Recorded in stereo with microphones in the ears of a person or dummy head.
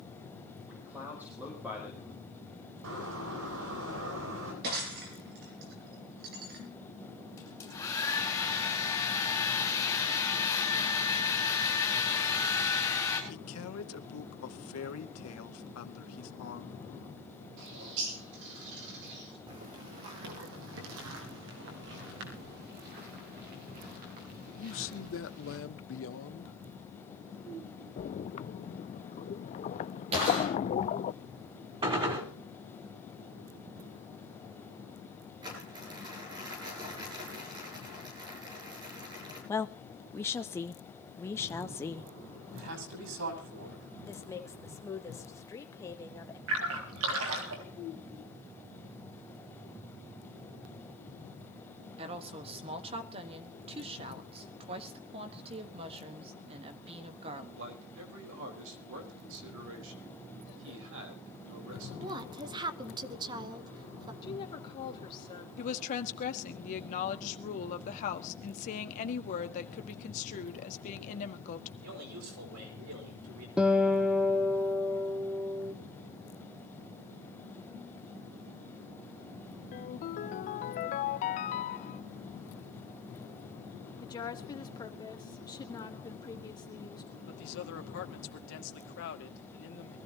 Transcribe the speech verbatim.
Clouds float by them. He carried a book of fairy tales under his arm. You see that land beyond? Well, we shall see. We shall see. It has to be sought for. This makes the smoothest street paving of it. Add also a small chopped onion, two shallots, twice the quantity of mushrooms, and a bean of garlic. Like every artist worth consideration, he had no recipe. What has happened to the child? She never called her son. He was transgressing the acknowledged rule of the house in saying any word that could be construed as being inimical to the only useful way, really, to read it. The jars for this purpose should not have been previously used. But these other apartments were densely crowded.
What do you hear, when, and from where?
0.7 s a man speaking: 5° right (ahead or behind), 4.5 m
2.8 s a door slam: 85° right, 6.5 m
4.6 s breaking glass: 50° right (ahead or behind), 5.5 m
7.4 s a hair dryer: 25° left (ahead or behind), 8.5 m
13.3 s a man speaking: 80° left, 2.0 m
17.6 s a bird: 60° right (ahead or behind), 6.5 m
19.5 s footsteps: 45° right (ahead or behind), 2.5 m; by 25.6 s 40° right (ahead or behind), 8.5 m
24.6 s a man speaking: 65° left (ahead or behind), 1.1 m
28.0 s a splash: 45° left (ahead or behind), 0.6 m
30.1 s a gunshot: 25° right (ahead or behind), 9.5 m
31.8 s a gunshot: 35° right (ahead or behind), 1.9 m
35.4 s crumpling: 15° right (ahead or behind), 7.5 m
39.5 s a woman speaking: 10° left (ahead or behind), 0.6 m
42.5 s a man speaking: 80° right, 6 m
44.1 s a woman speaking: 10° left (ahead or behind), 1.8 m
46.5 s a splash: 75° right (ahead or behind), 3.5 m
52.0 s a woman speaking: 25° right (ahead or behind), 1.4 m
57.5 s a man speaking: 65° right (ahead or behind), 4.5 m
62.0 s a woman speaking: 15° right (ahead or behind), 0.8 m
64.2 s a woman speaking: 35° left (ahead or behind), 3 m
65.6 s a woman speaking: 50° left (ahead or behind), 1.6 m
71.8 s a man speaking: 85° right, 5.5 m
73.6 s a guitar: 15° right (ahead or behind), 0.8 m
79.7 s a ringtone: 45° left (ahead or behind), 0.7 m
84.0 s a woman speaking: 15° left (ahead or behind), 1.3 m
87.3 s a man speaking: 65° left (ahead or behind), 2 m